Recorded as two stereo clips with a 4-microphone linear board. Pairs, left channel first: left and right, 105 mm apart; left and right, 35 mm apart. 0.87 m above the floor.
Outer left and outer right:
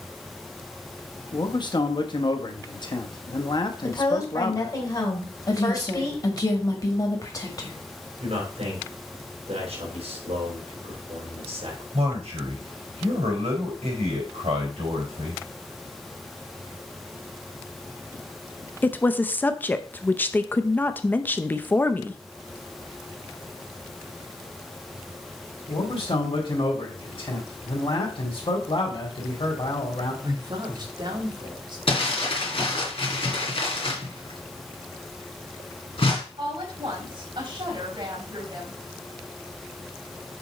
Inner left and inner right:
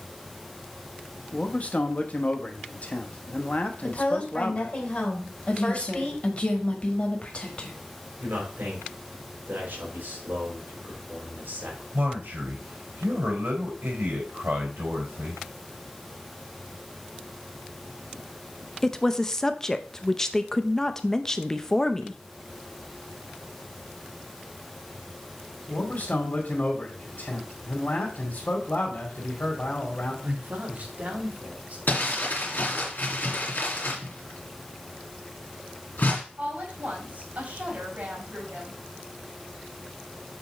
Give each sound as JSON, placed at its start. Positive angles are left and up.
{"t": 1.3, "sound": "a man speaking", "side_deg": 45, "distance_m": 1.1}
{"t": 3.8, "sound": "a woman speaking", "side_deg": 35, "distance_m": 3.0}
{"t": 5.5, "sound": "a woman speaking", "side_deg": 35, "distance_m": 1.5}
{"t": 8.2, "sound": "a man speaking", "side_deg": -75, "distance_m": 4.0}
{"t": 11.9, "sound": "a man speaking", "side_deg": -80, "distance_m": 4.5}
{"t": 18.8, "sound": "a woman speaking", "side_deg": 15, "distance_m": 0.6}
{"t": 25.7, "sound": "a man speaking", "side_deg": 55, "distance_m": 1.9}
{"t": 30.2, "sound": "a man speaking", "side_deg": -45, "distance_m": 2.5}
{"t": 31.9, "sound": "crumpling", "side_deg": 60, "distance_m": 2.5}
{"t": 36.4, "sound": "a woman speaking", "side_deg": -50, "distance_m": 4.0}